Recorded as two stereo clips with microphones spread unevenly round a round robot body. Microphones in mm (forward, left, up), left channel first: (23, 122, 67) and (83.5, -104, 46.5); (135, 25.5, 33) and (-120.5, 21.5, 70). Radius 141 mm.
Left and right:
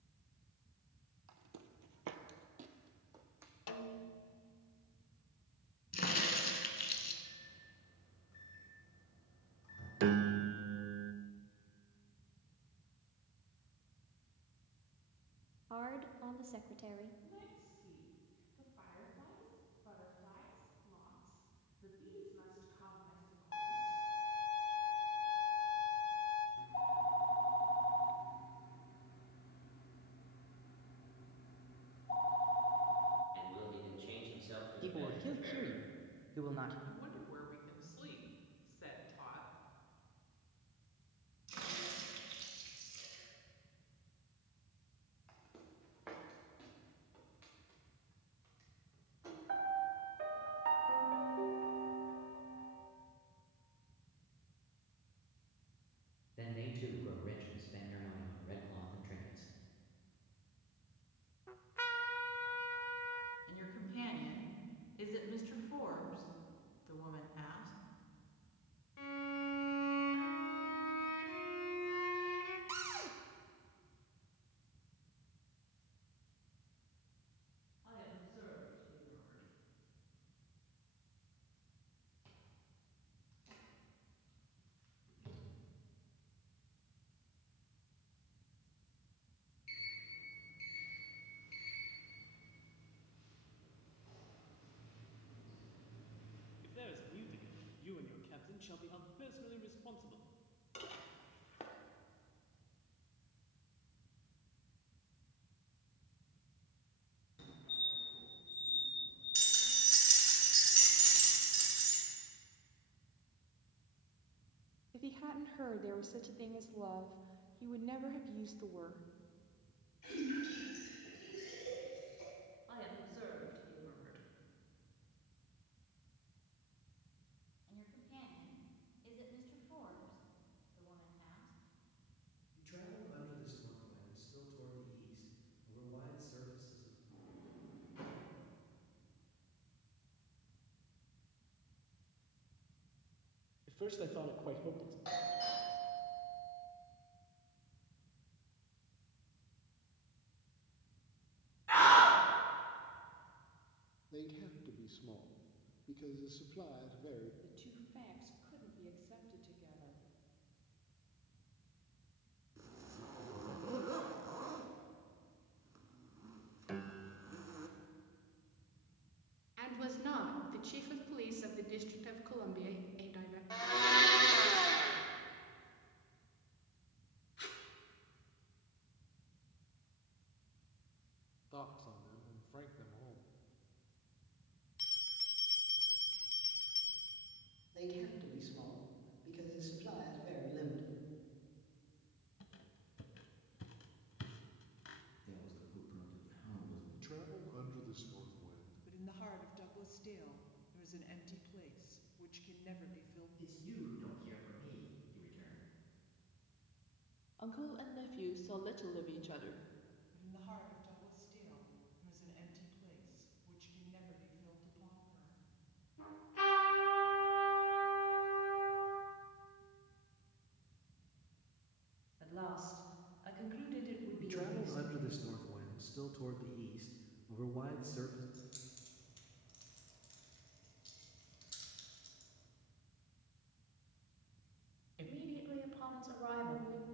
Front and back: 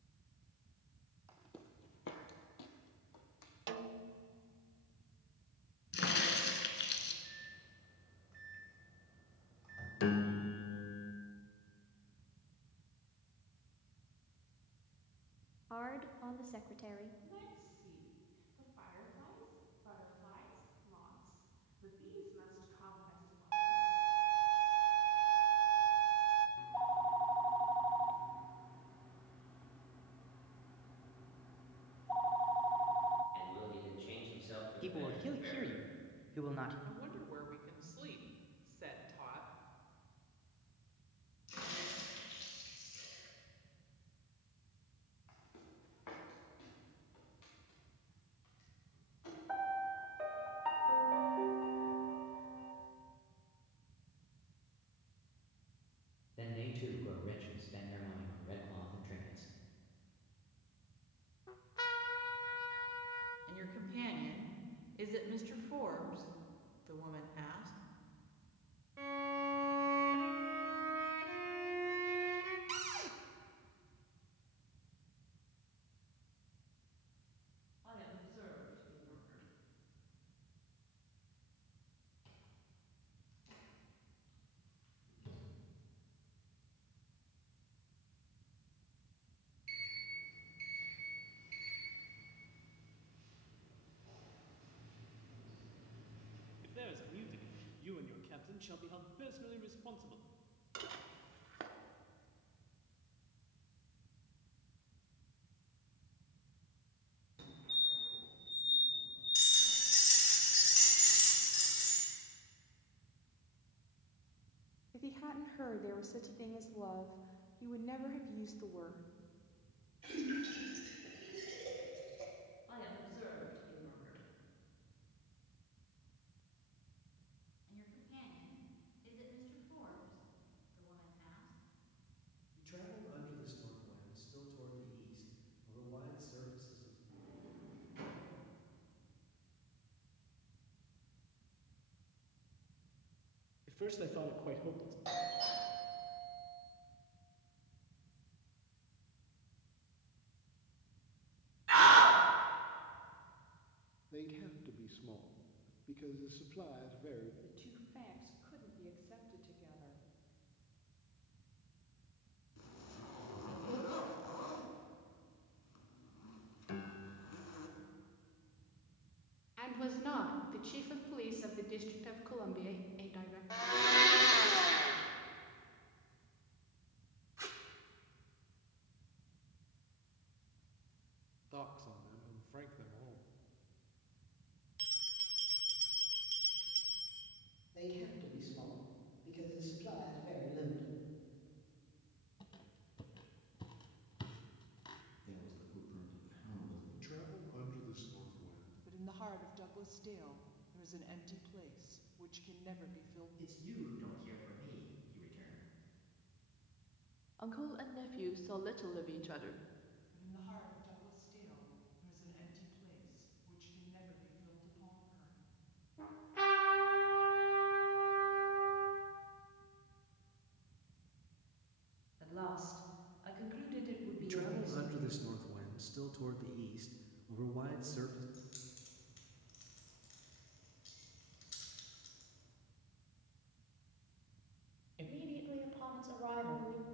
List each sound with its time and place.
1.3 s footsteps: 100° right, 1.0 m; by 3.5 s 10° left, 1.6 m
3.7 s a snare drum: 135° left, 0.5 m
5.9 s a crack: 55° left, 1.0 m
7.2 s a microwave: 90° left, 2 m
10.0 s a piano: 35° right, 0.6 m
15.7 s a woman speaking: 65° right, 0.8 m
17.2 s a woman speaking: 155° left, 3 m
23.5 s a violin: 150° left, 0.8 m
26.6 s a phone ringing: 75° left, 0.7 m
33.3 s a man speaking: 5° right, 5 m
34.8 s a man speaking: 75° right, 1.0 m
36.9 s a woman speaking: 125° left, 1.5 m
41.5 s a crack: 45° right, 2.5 m
45.3 s footsteps: 20° left, 3.5 m; by 49.4 s straight ahead, 6.5 m
49.5 s a piano: 85° right, 1.3 m
56.4 s a man speaking: 60° left, 1.4 m
61.5 s a trumpet: 25° left, 0.8 m
63.5 s a woman speaking: 125° left, 1.4 m
69.0 s a violin: 100° left, 1.0 m
72.7 s a cupboard door: 130° right, 0.8 m
77.8 s a woman speaking: 95° left, 4 m
82.2 s chewing: 5° left, 4 m
89.7 s a sliding door: 125° left, 3 m
96.6 s a man speaking: 135° left, 0.7 m
100.8 s dishes clattering: 160° left, 0.9 m
107.4 s a fire alarm: 130° left, 3 m
109.3 s keys jangling: 40° right, 4 m
114.9 s a woman speaking: 40° right, 0.8 m
120.0 s a splash: 110° left, 5 m
122.7 s a woman speaking: 45° right, 2.5 m
127.7 s a woman speaking: 35° left, 3 m
132.6 s a man speaking: 65° left, 2.5 m
137.1 s a sliding door: 130° left, 4.5 m
143.7 s a man speaking: 130° right, 1.0 m
145.1 s a doorbell: 115° left, 4 m
151.7 s a scream: 170° right, 1.3 m
154.1 s a man speaking: 50° left, 0.8 m
157.4 s a woman speaking: 85° right, 1.4 m
162.6 s a zipper: 5° left, 1.1 m
166.7 s a piano: 15° left, 0.8 m
169.6 s a woman speaking: 75° right, 1.4 m
173.5 s a blender: 40° left, 1.3 m
177.4 s tape being pulled: 100° left, 1.1 m
181.5 s a man speaking: 150° left, 0.8 m
184.8 s a bell: 115° left, 1.7 m
187.7 s a man speaking: 55° right, 2.5 m
192.4 s a squeak: 75° left, 0.5 m
195.2 s a man speaking: 60° left, 4 m
196.9 s a man speaking: 25° right, 1.5 m
198.9 s a woman speaking: 105° left, 0.9 m
203.4 s a man speaking: 130° left, 5 m
207.4 s a woman speaking: 65° left, 0.9 m
210.1 s a woman speaking: 15° right, 3.5 m
216.0 s a trumpet: 85° left, 4.5 m
222.2 s a woman speaking: 125° right, 1.9 m
224.2 s a man speaking: 170° right, 0.9 m
228.3 s keys jangling: 35° left, 1.9 m
235.0 s a woman speaking: 115° right, 1.7 m